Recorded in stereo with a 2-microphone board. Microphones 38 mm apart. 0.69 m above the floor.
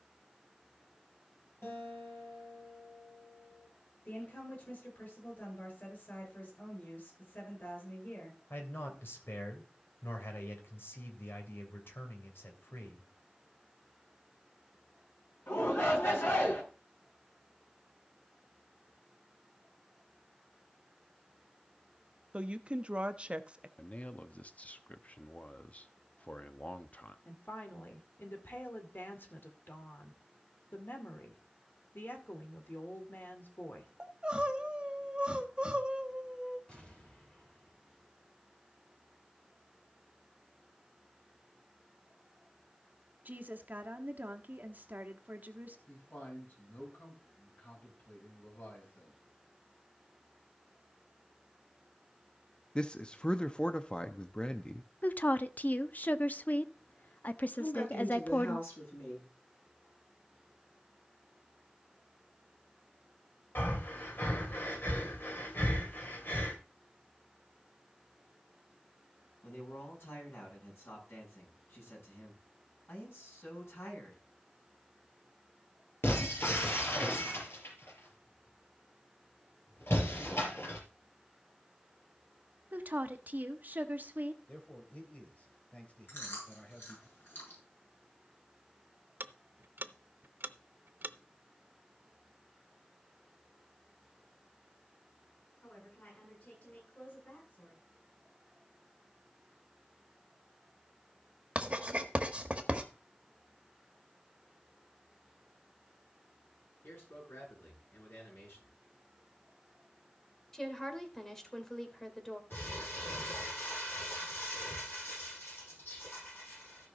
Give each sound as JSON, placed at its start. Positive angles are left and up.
{"t": 1.6, "sound": "a guitar", "side_deg": 80, "distance_m": 7.0}
{"t": 4.0, "sound": "a woman speaking", "side_deg": 55, "distance_m": 9.0}
{"t": 8.5, "sound": "a man speaking", "side_deg": 75, "distance_m": 3.0}
{"t": 15.5, "sound": "a shout", "side_deg": 70, "distance_m": 5.0}
{"t": 22.3, "sound": "a woman speaking", "side_deg": -30, "distance_m": 0.6}
{"t": 23.8, "sound": "a man speaking", "side_deg": 40, "distance_m": 0.7}
{"t": 27.2, "sound": "a woman speaking", "side_deg": 60, "distance_m": 2.0}
{"t": 34.0, "sound": "crying", "side_deg": -25, "distance_m": 1.2}
{"t": 36.7, "sound": "an explosion", "side_deg": 30, "distance_m": 3.5}
{"t": 43.2, "sound": "a woman speaking", "side_deg": -50, "distance_m": 1.1}
{"t": 45.9, "sound": "a man speaking", "side_deg": 65, "distance_m": 5.5}
{"t": 52.8, "sound": "a man speaking", "side_deg": 25, "distance_m": 0.6}
{"t": 55.0, "sound": "a woman speaking", "side_deg": 45, "distance_m": 0.7}
{"t": 57.6, "sound": "a woman speaking", "side_deg": 65, "distance_m": 8.5}
{"t": 63.5, "sound": "breathing", "side_deg": 65, "distance_m": 2.0}
{"t": 69.4, "sound": "a man speaking", "side_deg": 75, "distance_m": 6.5}
{"t": 76.0, "sound": "breaking glass", "side_deg": 85, "distance_m": 4.0}
{"t": 82.7, "sound": "a woman speaking", "side_deg": -45, "distance_m": 1.0}
{"t": 84.5, "sound": "a man speaking", "side_deg": 35, "distance_m": 3.0}
{"t": 86.1, "sound": "chewing", "side_deg": 70, "distance_m": 7.0}
{"t": 89.2, "sound": "ticking", "side_deg": -60, "distance_m": 0.6}
{"t": 95.6, "sound": "a woman speaking", "side_deg": 55, "distance_m": 8.5}
{"t": 101.5, "sound": "writing", "side_deg": -30, "distance_m": 1.5}
{"t": 106.8, "sound": "a man speaking", "side_deg": 75, "distance_m": 7.0}
{"t": 110.5, "sound": "a woman speaking", "side_deg": 10, "distance_m": 2.0}
{"t": 112.5, "sound": "crumpling", "side_deg": 70, "distance_m": 8.0}